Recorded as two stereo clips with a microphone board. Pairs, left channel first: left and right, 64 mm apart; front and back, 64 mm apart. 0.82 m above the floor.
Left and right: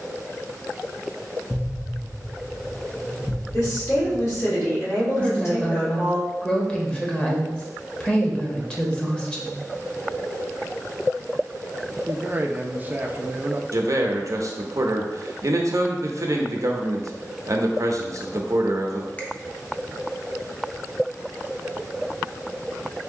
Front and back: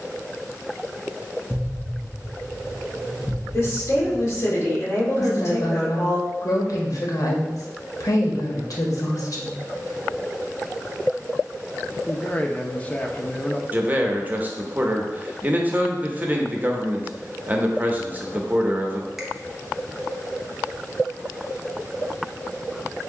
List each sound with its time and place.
1.5 s an explosion: 75° left, 0.6 m
3.5 s a woman speaking: 50° left, 2 m
5.2 s a woman speaking: 20° left, 1.1 m
12.1 s a man speaking: 50° right, 0.5 m
13.7 s a man speaking: 120° right, 0.7 m
19.2 s a finger snap: 100° left, 0.7 m